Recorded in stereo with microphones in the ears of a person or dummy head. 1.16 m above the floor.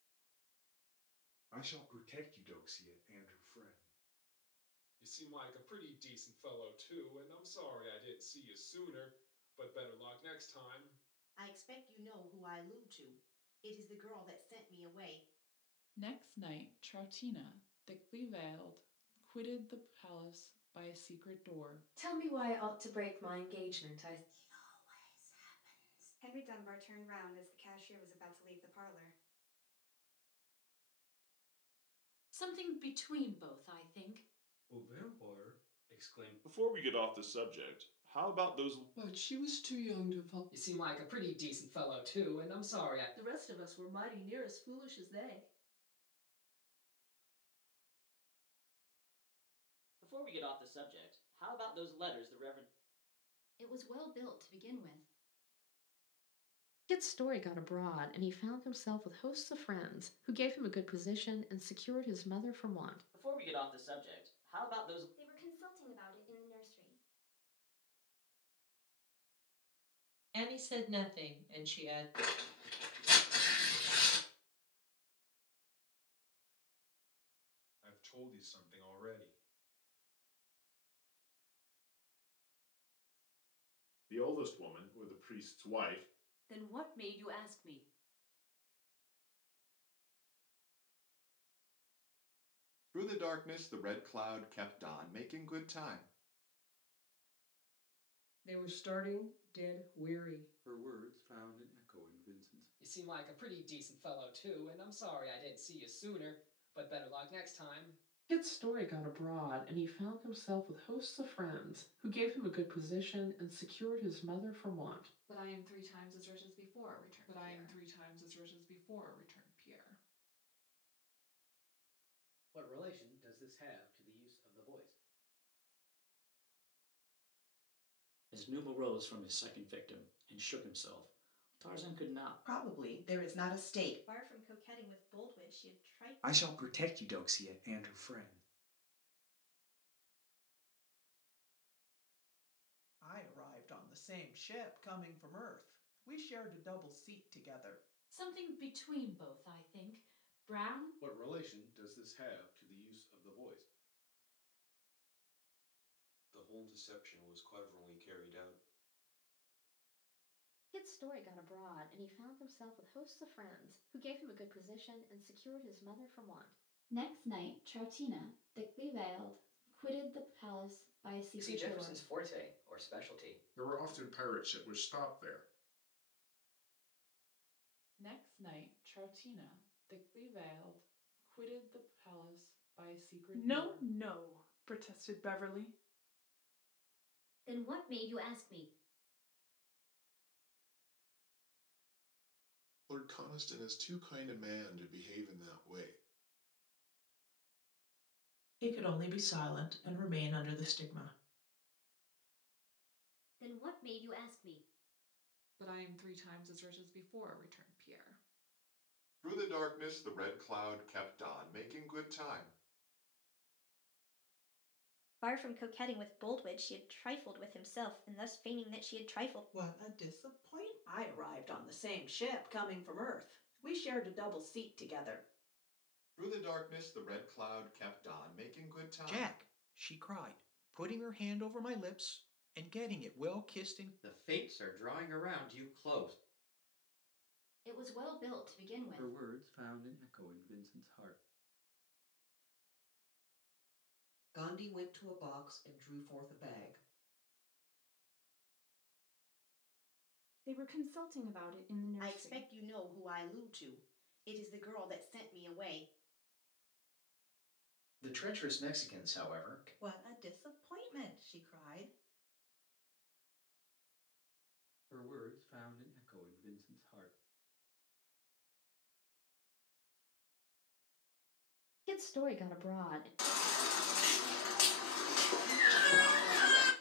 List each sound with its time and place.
1.5 s a man speaking: 10° right (ahead or behind), 2.0 m; by 3.9 s 25° left (ahead or behind), 1.0 m
5.0 s a man speaking: 40° left (ahead or behind), 1.9 m
11.4 s a woman speaking: 20° left (ahead or behind), 1.8 m
16.0 s a woman speaking: 35° left (ahead or behind), 0.8 m
22.0 s a woman speaking: 5° right (ahead or behind), 1.2 m
24.3 s whispering: 65° left (ahead or behind), 1.1 m
26.2 s a woman speaking: 45° left (ahead or behind), 1.7 m
32.3 s a woman speaking: 45° left (ahead or behind), 1.3 m
34.7 s a man speaking: 45° left (ahead or behind), 2 m
36.5 s a man speaking: 40° right (ahead or behind), 0.5 m
39.0 s a woman speaking: 40° left (ahead or behind), 0.8 m
40.5 s a man speaking: 20° left (ahead or behind), 2.5 m
43.2 s a woman speaking: 45° right (ahead or behind), 0.8 m
50.0 s a man speaking: 30° right (ahead or behind), 0.7 m
53.6 s a woman speaking: 60° left (ahead or behind), 1.1 m
56.9 s a woman speaking: 65° left (ahead or behind), 0.6 m
63.1 s a man speaking: 10° right (ahead or behind), 1.3 m
65.2 s a woman speaking: 60° left (ahead or behind), 1.6 m
70.3 s a woman speaking: 35° right (ahead or behind), 1.1 m
72.1 s tearing paper: 30° left (ahead or behind), 2 m
77.8 s a man speaking: 15° left (ahead or behind), 2.5 m
84.1 s a man speaking: 55° left (ahead or behind), 1.2 m
86.5 s a woman speaking: 5° left (ahead or behind), 0.7 m
92.9 s a man speaking: 10° right (ahead or behind), 0.5 m
98.5 s a woman speaking: 75° left (ahead or behind), 1.1 m
100.7 s a man speaking: 20° right (ahead or behind), 0.7 m
102.8 s a man speaking: 25° left (ahead or behind), 2.5 m
108.3 s a woman speaking: centre (ahead or behind), 2.0 m
115.3 s a woman speaking: 25° left (ahead or behind), 1.5 m
117.3 s a woman speaking: 45° left (ahead or behind), 1.2 m
122.5 s a man speaking: 10° right (ahead or behind), 1.4 m
128.3 s a man speaking: 25° right (ahead or behind), 0.7 m
132.4 s a woman speaking: 50° left (ahead or behind), 1.0 m
134.1 s a woman speaking: 45° left (ahead or behind), 1.2 m
136.2 s a man speaking: 20° right (ahead or behind), 0.6 m
143.0 s a woman speaking: 20° left (ahead or behind), 1.1 m
148.1 s a woman speaking: 20° left (ahead or behind), 2 m
151.0 s a man speaking: 40° left (ahead or behind), 1.0 m
156.3 s a man speaking: 20° left (ahead or behind), 2.5 m
160.7 s a woman speaking: 10° left (ahead or behind), 1.0 m
166.9 s a woman speaking: 15° right (ahead or behind), 1.7 m
171.4 s a man speaking: 10° left (ahead or behind), 2.5 m
173.6 s a man speaking: 50° left (ahead or behind), 1.8 m
178.0 s a woman speaking: 10° right (ahead or behind), 1.3 m
183.3 s a woman speaking: 10° left (ahead or behind), 0.7 m
187.5 s a woman speaking: 5° left (ahead or behind), 2 m
192.9 s a man speaking: 25° right (ahead or behind), 0.8 m
198.6 s a woman speaking: 60° left (ahead or behind), 1.4 m
203.4 s a woman speaking: 55° left (ahead or behind), 0.8 m
205.6 s a woman speaking: 50° right (ahead or behind), 0.6 m
209.2 s a man speaking: 5° left (ahead or behind), 2.5 m
215.2 s a woman speaking: 10° left (ahead or behind), 0.6 m
219.5 s a woman speaking: 85° left, 1.3 m
220.9 s a woman speaking: 30° left (ahead or behind), 1.9 m
226.2 s a man speaking: 40° left (ahead or behind), 1.7 m
229.1 s a man speaking: 5° right (ahead or behind), 0.5 m
234.0 s a man speaking: 45° left (ahead or behind), 0.9 m
237.7 s a woman speaking: 5° right (ahead or behind), 1.7 m
239.0 s a man speaking: 85° right, 0.6 m
244.3 s a woman speaking: 35° left (ahead or behind), 2.5 m
250.5 s a woman speaking: 15° right (ahead or behind), 0.6 m
252.0 s a woman speaking: 15° left (ahead or behind), 1.0 m
258.0 s a man speaking: 40° left (ahead or behind), 1.8 m
259.8 s a woman speaking: 5° right (ahead or behind), 1.5 m
264.9 s a man speaking: 30° left (ahead or behind), 2 m
271.9 s a woman speaking: 40° left (ahead or behind), 0.6 m
273.2 s a baby crying: 85° left, 0.8 m